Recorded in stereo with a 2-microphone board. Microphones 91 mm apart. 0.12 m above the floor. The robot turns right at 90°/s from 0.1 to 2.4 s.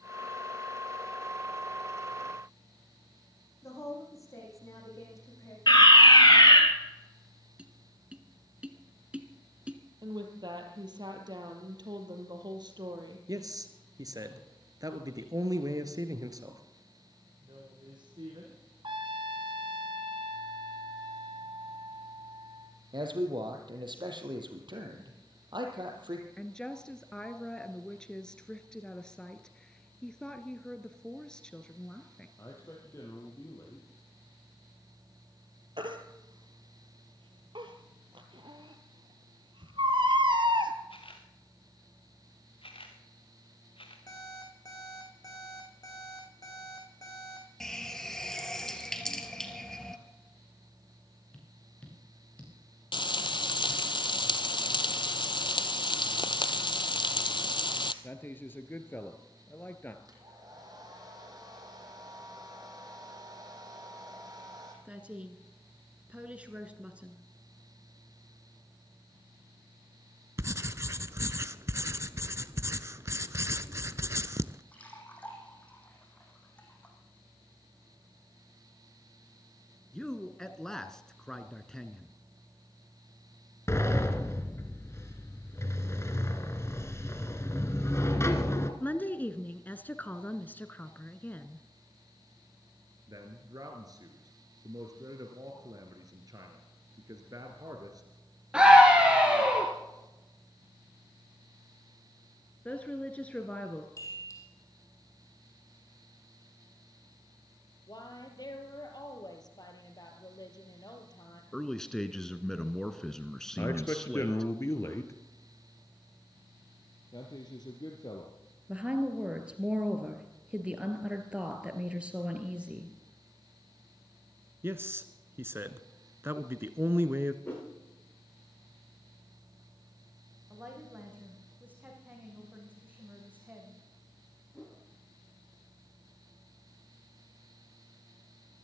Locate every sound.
3.6 s a woman speaking: 35° left (ahead or behind), 8 m
5.7 s a fire alarm: 55° left (ahead or behind), 4 m
7.6 s tapping: 15° right (ahead or behind), 1.3 m
10.0 s a woman speaking: 55° right (ahead or behind), 3 m
13.3 s a man speaking: 45° right (ahead or behind), 1.9 m
17.4 s a woman speaking: 60° right (ahead or behind), 5 m
18.8 s a trumpet: 65° right (ahead or behind), 1.7 m
22.9 s a man speaking: 60° right (ahead or behind), 3 m
26.4 s a woman speaking: 5° left (ahead or behind), 1.5 m
32.4 s a man speaking: 30° left (ahead or behind), 3.5 m
35.8 s a baby crying: 65° right (ahead or behind), 1.8 m
40.9 s a camera shutter: 75° left (ahead or behind), 3.5 m
44.1 s an alarm clock: 45° left (ahead or behind), 4 m
47.6 s a running tap: 5° left (ahead or behind), 1.9 m
51.3 s tapping: 15° left (ahead or behind), 6 m
52.9 s frying: 65° left (ahead or behind), 0.8 m
58.0 s a man speaking: 25° left (ahead or behind), 1.8 m
60.0 s a hair dryer: 45° right (ahead or behind), 3.5 m
64.8 s a woman speaking: 15° right (ahead or behind), 1.4 m
70.4 s writing: 35° right (ahead or behind), 0.5 m
74.7 s a splash: 15° left (ahead or behind), 3.5 m
79.9 s a man speaking: 5° left (ahead or behind), 1.2 m
83.7 s a sliding door: 30° left (ahead or behind), 1.5 m
88.8 s a woman speaking: 20° left (ahead or behind), 1.1 m
93.1 s a man speaking: 45° right (ahead or behind), 2 m
98.5 s a scream: 10° right (ahead or behind), 2.0 m
102.7 s a woman speaking: 15° left (ahead or behind), 1.5 m
104.0 s a chime: 35° left (ahead or behind), 3.5 m
107.9 s a woman speaking: 45° left (ahead or behind), 3.5 m
111.5 s a man speaking: 5° left (ahead or behind), 1.1 m
113.6 s a man speaking: 35° left (ahead or behind), 2 m
117.1 s a man speaking: 50° left (ahead or behind), 2 m
118.7 s a woman speaking: 10° right (ahead or behind), 2.0 m
124.6 s a man speaking: 25° right (ahead or behind), 1.1 m
127.5 s a whoosh: 20° left (ahead or behind), 8.5 m
130.5 s a woman speaking: 20° right (ahead or behind), 6.5 m
134.5 s a whoosh: 5° left (ahead or behind), 9 m